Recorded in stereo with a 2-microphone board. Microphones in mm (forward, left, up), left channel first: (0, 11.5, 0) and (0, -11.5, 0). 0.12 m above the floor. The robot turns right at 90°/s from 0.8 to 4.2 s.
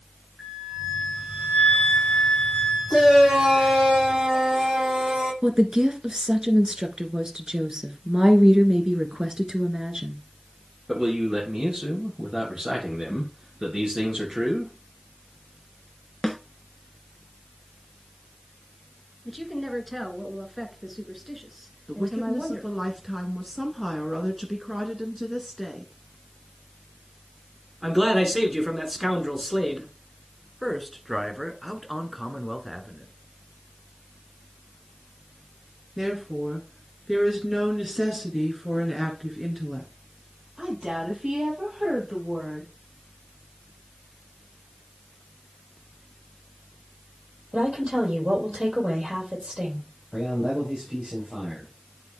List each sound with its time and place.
0.4 s a flute: 5° left, 5 m; by 3.7 s 90° right, 5 m
2.9 s a shout: 175° right, 5.5 m; by 5.3 s 60° right, 5.5 m
5.4 s a woman speaking: 35° right (ahead or behind), 1.3 m
10.9 s a man speaking: 30° right (ahead or behind), 2.0 m
16.2 s a snare drum: 30° left (ahead or behind), 0.6 m
19.2 s a woman speaking: 10° right (ahead or behind), 1.5 m
21.9 s a woman speaking: 10° right (ahead or behind), 1.1 m
27.8 s a man speaking: 10° right (ahead or behind), 1.6 m
30.6 s a man speaking: centre (ahead or behind), 1.1 m
36.0 s a woman speaking: 10° right (ahead or behind), 1.9 m
40.6 s a woman speaking: 60° right (ahead or behind), 3 m
47.5 s a woman speaking: 70° right (ahead or behind), 3.5 m
50.1 s a man speaking: 40° right (ahead or behind), 4.5 m